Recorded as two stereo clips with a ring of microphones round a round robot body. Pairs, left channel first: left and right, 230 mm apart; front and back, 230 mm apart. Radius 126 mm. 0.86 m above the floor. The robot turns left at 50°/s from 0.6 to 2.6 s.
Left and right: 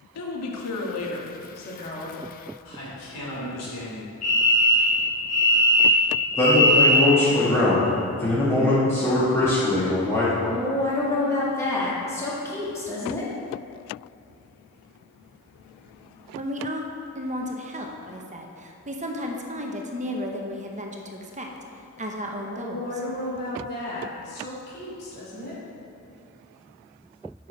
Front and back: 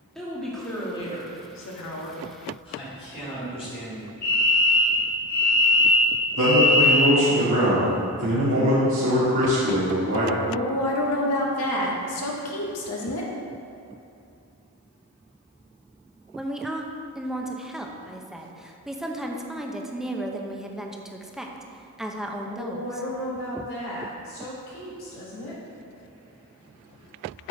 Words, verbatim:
It will be clearer later, said Harold. I cannot understand you. Then the plane rose to the ground, and in a moment soared gracefully over the wide world. Oh, I don't know about that. Stuff keeps, doesn't it? When we asked and wanted help, I said, we sometimes find it nearer than we had ventured to expect, at our own goals. Oh, I don't know about that. Stuff keeps, doesn't it?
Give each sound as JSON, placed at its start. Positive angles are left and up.
{"t": 0.1, "sound": "a woman speaking", "azimuth_deg": 90, "distance_m": 1.4}
{"t": 2.6, "sound": "a man speaking", "azimuth_deg": 70, "distance_m": 3.0}
{"t": 4.2, "sound": "a fire alarm", "azimuth_deg": 40, "distance_m": 2.5}
{"t": 6.4, "sound": "a man speaking", "azimuth_deg": 165, "distance_m": 1.9}
{"t": 10.4, "sound": "a woman speaking", "azimuth_deg": 10, "distance_m": 1.6}
{"t": 16.4, "sound": "a woman speaking", "azimuth_deg": -95, "distance_m": 0.8}
{"t": 22.4, "sound": "a woman speaking", "azimuth_deg": 40, "distance_m": 3.0}